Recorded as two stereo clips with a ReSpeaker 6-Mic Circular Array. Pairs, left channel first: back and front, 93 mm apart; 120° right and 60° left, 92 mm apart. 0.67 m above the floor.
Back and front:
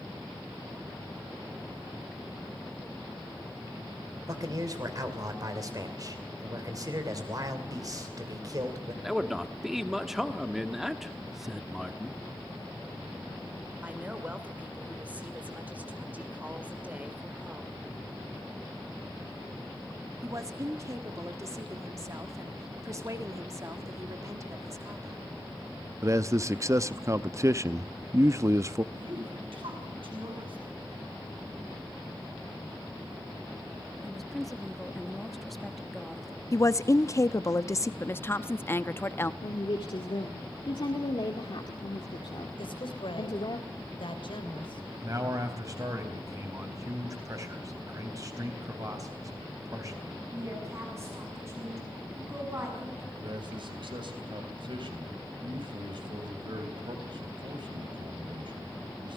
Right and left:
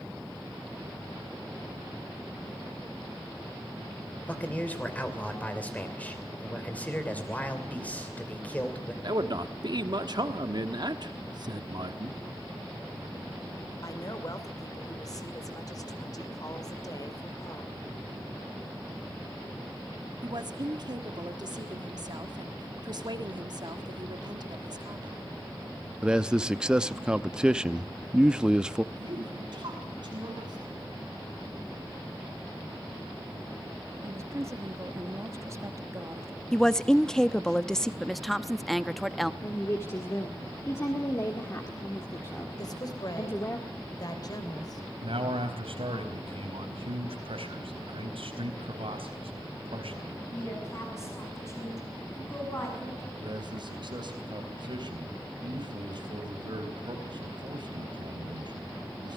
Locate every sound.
4.3 s a man speaking: 45° right, 3 m
9.0 s a man speaking: 85° left, 1.3 m
13.8 s a woman speaking: 75° right, 2 m
20.2 s a woman speaking: 45° left, 1.6 m
26.0 s a man speaking: 15° right, 0.5 m
28.9 s a woman speaking: 25° left, 7.5 m
34.0 s a woman speaking: 95° left, 1.3 m
36.5 s a woman speaking: 160° left, 0.6 m
38.0 s a woman speaking: 155° left, 0.7 m
39.4 s a woman speaking: 175° right, 1.7 m
42.6 s a woman speaking: 160° right, 3 m
45.0 s a man speaking: 50° left, 4 m
50.3 s a woman speaking: 60° right, 6 m
53.2 s a man speaking: 25° left, 3.5 m